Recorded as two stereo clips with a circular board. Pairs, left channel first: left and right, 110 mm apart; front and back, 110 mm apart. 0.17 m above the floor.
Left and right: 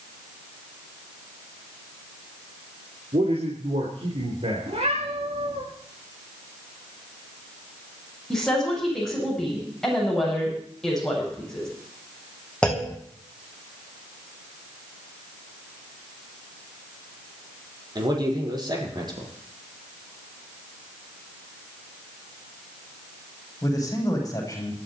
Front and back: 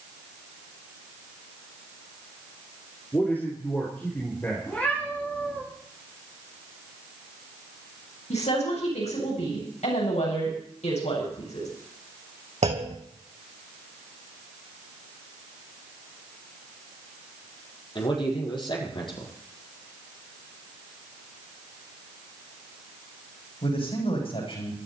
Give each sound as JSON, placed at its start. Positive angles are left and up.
{"t": 3.1, "sound": "a man speaking", "azimuth_deg": -75, "distance_m": 4.5}
{"t": 4.7, "sound": "a cat meowing", "azimuth_deg": -75, "distance_m": 5.5}
{"t": 8.3, "sound": "a woman speaking", "azimuth_deg": 5, "distance_m": 9.5}
{"t": 12.6, "sound": "a clunk", "azimuth_deg": 170, "distance_m": 3.0}
{"t": 17.9, "sound": "a man speaking", "azimuth_deg": -40, "distance_m": 5.5}
{"t": 23.6, "sound": "a man speaking", "azimuth_deg": 30, "distance_m": 8.0}